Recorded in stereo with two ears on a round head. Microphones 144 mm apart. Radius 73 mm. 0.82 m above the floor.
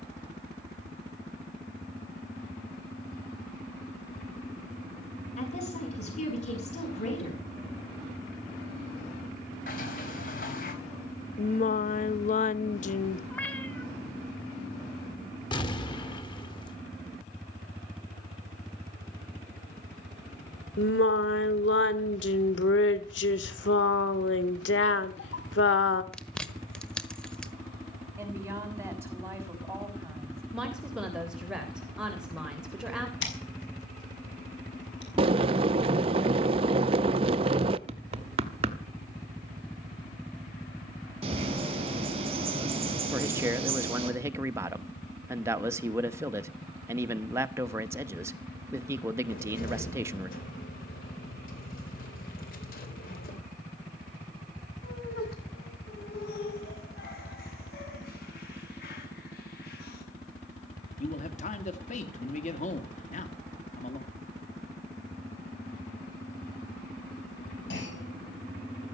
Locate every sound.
5.4 s a woman speaking: 45° left (ahead or behind), 8.5 m
9.7 s a sliding door: 50° left (ahead or behind), 4.5 m
11.4 s singing: 50° left (ahead or behind), 0.6 m
13.3 s a cat meowing: 10° left (ahead or behind), 2.0 m
15.5 s an explosion: 30° left (ahead or behind), 1.5 m
20.8 s singing: 80° left, 1.3 m
26.1 s chewing: 5° left (ahead or behind), 1.3 m
28.2 s a woman speaking: 15° right (ahead or behind), 6 m
30.5 s a woman speaking: 5° right (ahead or behind), 3.5 m
33.2 s scissors: 85° left, 5.5 m
35.2 s boiling: 35° right (ahead or behind), 0.6 m
37.9 s knocking: 35° right (ahead or behind), 1.3 m
41.2 s a bird: 35° right (ahead or behind), 3.5 m
43.1 s a man speaking: 15° right (ahead or behind), 1.1 m
49.3 s a cupboard door: 55° left (ahead or behind), 3.5 m
54.8 s laughter: 70° left (ahead or behind), 8 m
61.0 s a man speaking: 50° left (ahead or behind), 1.9 m
67.7 s a clunk: 85° left, 7.5 m